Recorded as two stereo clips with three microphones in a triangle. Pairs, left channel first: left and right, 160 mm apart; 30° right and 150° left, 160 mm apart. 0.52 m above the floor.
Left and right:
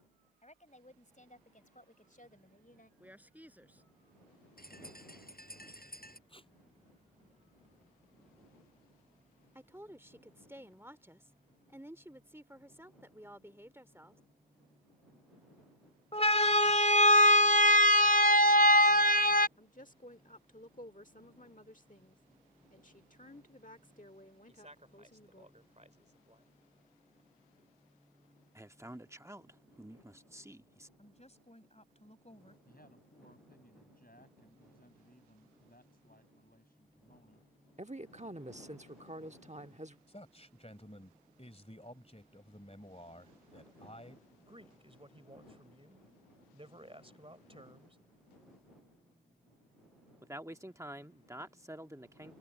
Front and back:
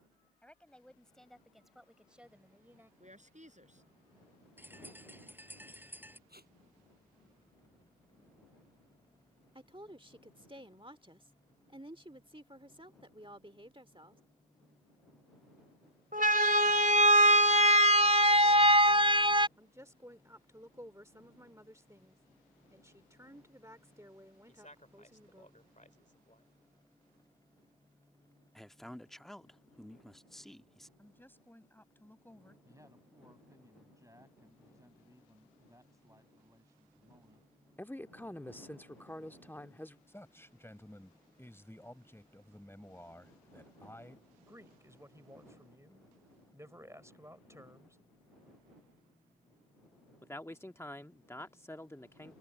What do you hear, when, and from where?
0.4 s a woman speaking: 50° left; by 2.9 s 75° left
3.0 s a woman speaking: 170° right
4.6 s a bird: 70° left
6.3 s tape being pulled: 145° left
9.6 s a woman speaking: 160° right
16.1 s a siren: 135° left; by 19.5 s 95° left
19.6 s a woman speaking: 85° left
24.5 s a man speaking: 55° right
28.6 s a man speaking: 115° right
31.0 s a woman speaking: 45° left
32.6 s a man speaking: 80° left
37.8 s a woman speaking: 105° right
40.1 s a man speaking: 45° left
44.4 s a man speaking: 140° right
50.2 s a man speaking: 70° right